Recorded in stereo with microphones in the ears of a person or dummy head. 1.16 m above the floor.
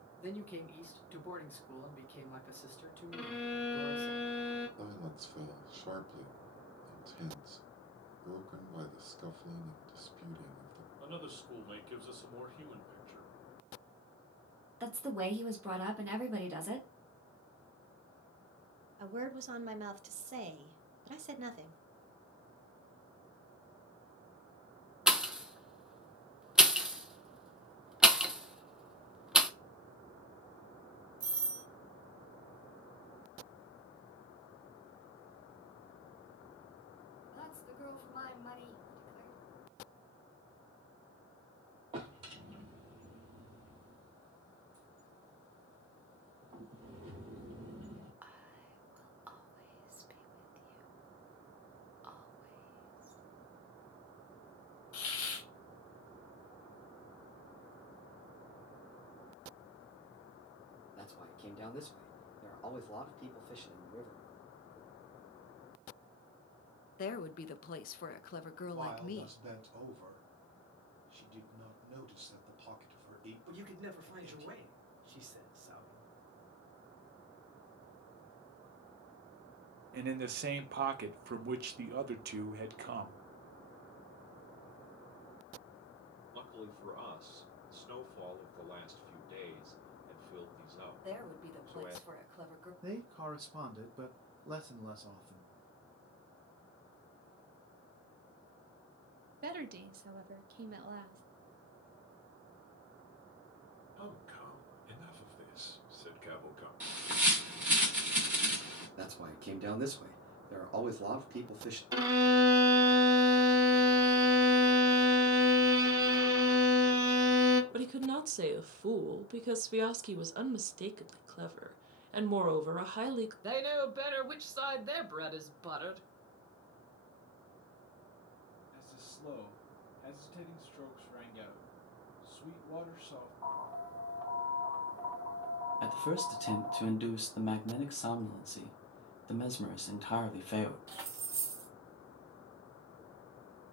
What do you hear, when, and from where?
0.2 s a man speaking: 10° left (ahead or behind), 1.2 m
3.1 s a violin: centre (ahead or behind), 1.4 m
4.8 s a man speaking: 30° right (ahead or behind), 1.3 m
11.0 s a man speaking: 30° right (ahead or behind), 1.4 m
14.8 s a woman speaking: 10° right (ahead or behind), 1.0 m
19.0 s a woman speaking: 40° right (ahead or behind), 0.6 m
25.1 s a pop: centre (ahead or behind), 0.5 m
31.2 s a doorbell: 40° right (ahead or behind), 1.3 m
37.3 s a woman speaking: 25° left (ahead or behind), 2 m
41.9 s a drawer: 40° right (ahead or behind), 1.2 m
48.2 s whispering: 10° right (ahead or behind), 0.6 m
54.9 s a hiss: 80° left, 1.1 m
61.0 s a man speaking: 5° left (ahead or behind), 1.5 m
67.0 s a woman speaking: 50° left (ahead or behind), 0.6 m
68.7 s a man speaking: 35° right (ahead or behind), 1.0 m
73.5 s a man speaking: 55° right (ahead or behind), 1.0 m
79.9 s a man speaking: 55° right (ahead or behind), 0.6 m
86.3 s a man speaking: 30° right (ahead or behind), 1.5 m
91.0 s a woman speaking: 20° right (ahead or behind), 2 m
92.8 s a man speaking: 25° right (ahead or behind), 0.8 m
99.4 s a woman speaking: 40° right (ahead or behind), 0.5 m
104.0 s a man speaking: 45° right (ahead or behind), 1.1 m
106.8 s a bird: 10° right (ahead or behind), 1.5 m
109.0 s a man speaking: 55° right (ahead or behind), 0.6 m
111.9 s a violin: 15° right (ahead or behind), 0.6 m
117.7 s a woman speaking: 35° right (ahead or behind), 0.5 m
123.4 s a woman speaking: 20° right (ahead or behind), 0.5 m
128.7 s a man speaking: 35° left (ahead or behind), 0.9 m
133.4 s an alarm: 15° right (ahead or behind), 1.6 m
135.8 s a man speaking: 35° left (ahead or behind), 1.0 m
140.9 s keys jangling: 20° right (ahead or behind), 0.9 m